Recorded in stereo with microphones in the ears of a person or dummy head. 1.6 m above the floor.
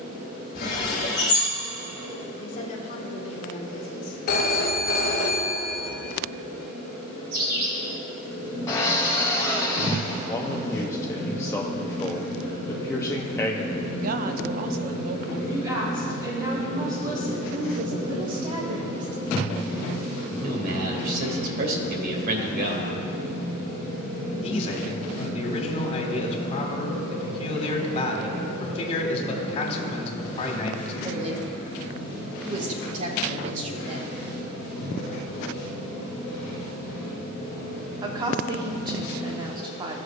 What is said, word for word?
Self-control, the piercing agony. God's awesome. You asked, and now you must listen. It's a little staggering. No matter, since this person can be a friend of God. Easy. The original idea is proper, the peculiar body, for figure is but consequence of finiteness. Who is to protect the mystery then? A costly teaching announced five.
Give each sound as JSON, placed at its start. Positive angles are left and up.
{"t": 0.6, "sound": "a bird", "side_deg": 45, "distance_m": 1.5}
{"t": 2.4, "sound": "a woman speaking", "side_deg": 45, "distance_m": 1.6}
{"t": 4.3, "sound": "a phone ringing", "side_deg": 50, "distance_m": 1.1}
{"t": 7.3, "sound": "a bird", "side_deg": -65, "distance_m": 2.5}
{"t": 8.7, "sound": "a drill", "side_deg": 15, "distance_m": 1.4}
{"t": 10.3, "sound": "a man speaking", "side_deg": 15, "distance_m": 0.6}
{"t": 13.9, "sound": "a woman speaking", "side_deg": -55, "distance_m": 0.7}
{"t": 15.5, "sound": "a woman speaking", "side_deg": -15, "distance_m": 1.7}
{"t": 17.5, "sound": "a woman speaking", "side_deg": -50, "distance_m": 1.6}
{"t": 20.3, "sound": "a man speaking", "side_deg": -60, "distance_m": 2.0}
{"t": 24.4, "sound": "a man speaking", "side_deg": 35, "distance_m": 1.7}
{"t": 31.0, "sound": "a woman speaking", "side_deg": -45, "distance_m": 1.7}
{"t": 38.0, "sound": "a woman speaking", "side_deg": -25, "distance_m": 0.9}